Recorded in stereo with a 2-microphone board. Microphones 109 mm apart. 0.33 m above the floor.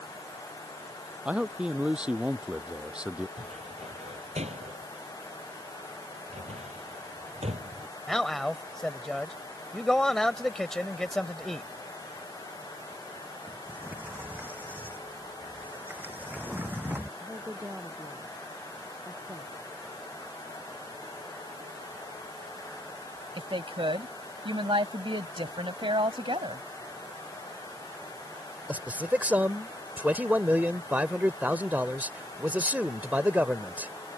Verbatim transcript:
I hope he and Lucy won't live there, said the... Now, Alf, said the judge, you go on out to the kitchen and get something to eat. I'll go down again. Okay. If they could, human life would be a different affair altogether. A specific sum, twenty-one million five hundred thousand dollars, was assumed by the government,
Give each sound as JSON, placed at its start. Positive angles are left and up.
{"t": 1.2, "sound": "a man speaking", "side_deg": -10}
{"t": 3.4, "sound": "a cupboard door", "side_deg": -85}
{"t": 8.1, "sound": "a man speaking", "side_deg": 5}
{"t": 13.5, "sound": "a sliding door", "side_deg": -15}
{"t": 17.2, "sound": "a woman speaking", "side_deg": -20}
{"t": 23.4, "sound": "a woman speaking", "side_deg": -55}
{"t": 28.7, "sound": "a man speaking", "side_deg": -15}